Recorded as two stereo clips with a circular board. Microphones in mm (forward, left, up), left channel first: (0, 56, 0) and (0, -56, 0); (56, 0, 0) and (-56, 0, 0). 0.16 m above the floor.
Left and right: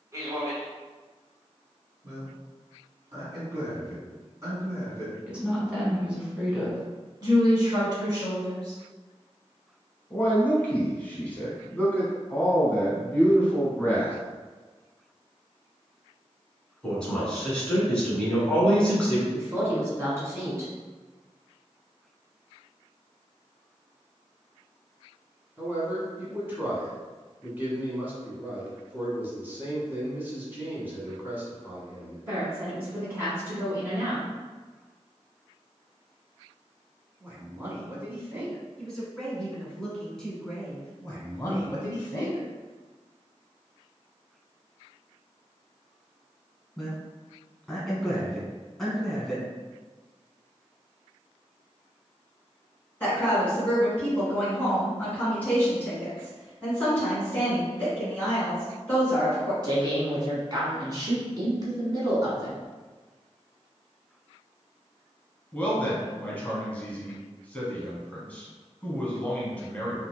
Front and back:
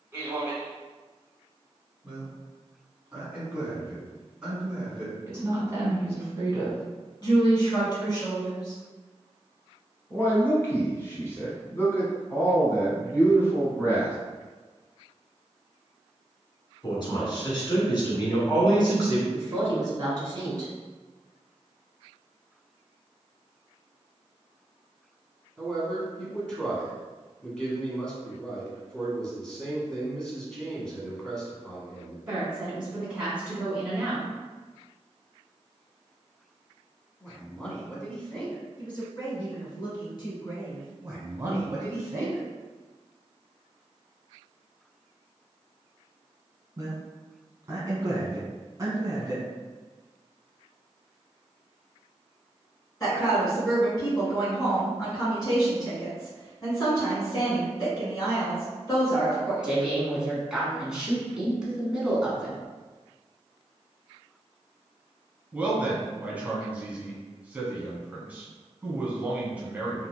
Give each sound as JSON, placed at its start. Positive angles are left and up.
{"t": 0.1, "sound": "a man speaking", "azimuth_deg": -130, "distance_m": 1.3}
{"t": 2.0, "sound": "a man speaking", "azimuth_deg": -110, "distance_m": 1.7}
{"t": 5.3, "sound": "a woman speaking", "azimuth_deg": -160, "distance_m": 1.3}
{"t": 7.2, "sound": "a woman speaking", "azimuth_deg": -40, "distance_m": 1.5}
{"t": 10.1, "sound": "a man speaking", "azimuth_deg": 35, "distance_m": 1.1}
{"t": 16.8, "sound": "a man speaking", "azimuth_deg": 15, "distance_m": 1.6}
{"t": 19.3, "sound": "a woman speaking", "azimuth_deg": -140, "distance_m": 1.8}
{"t": 25.6, "sound": "a man speaking", "azimuth_deg": -70, "distance_m": 1.0}
{"t": 32.3, "sound": "a woman speaking", "azimuth_deg": -115, "distance_m": 1.3}
{"t": 37.2, "sound": "a man speaking", "azimuth_deg": -65, "distance_m": 1.0}
{"t": 38.8, "sound": "a woman speaking", "azimuth_deg": 10, "distance_m": 1.2}
{"t": 41.0, "sound": "a man speaking", "azimuth_deg": 125, "distance_m": 1.0}
{"t": 46.8, "sound": "a man speaking", "azimuth_deg": 175, "distance_m": 1.2}
{"t": 53.0, "sound": "a woman speaking", "azimuth_deg": 25, "distance_m": 2.0}
{"t": 59.6, "sound": "a man speaking", "azimuth_deg": -100, "distance_m": 1.2}
{"t": 65.5, "sound": "a man speaking", "azimuth_deg": 135, "distance_m": 1.1}